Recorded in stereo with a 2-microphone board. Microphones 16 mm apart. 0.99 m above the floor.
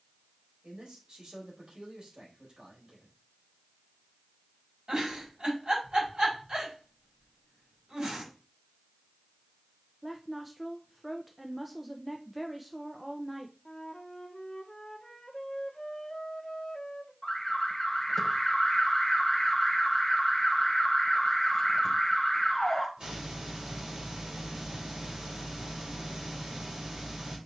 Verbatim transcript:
In this, she showed the peculiar strength which God had given. Left nostril, throat, and muscles of neck very sore all night.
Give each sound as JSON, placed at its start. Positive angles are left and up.
{"t": 0.6, "sound": "a man speaking", "side_deg": -70, "distance_m": 4.5}
{"t": 4.9, "sound": "a giggle", "side_deg": -70, "distance_m": 5.0}
{"t": 10.0, "sound": "a woman speaking", "side_deg": -5, "distance_m": 0.8}
{"t": 13.7, "sound": "a flute", "side_deg": 40, "distance_m": 1.0}
{"t": 17.2, "sound": "an alarm", "side_deg": 25, "distance_m": 1.9}
{"t": 23.0, "sound": "a hiss", "side_deg": -60, "distance_m": 4.0}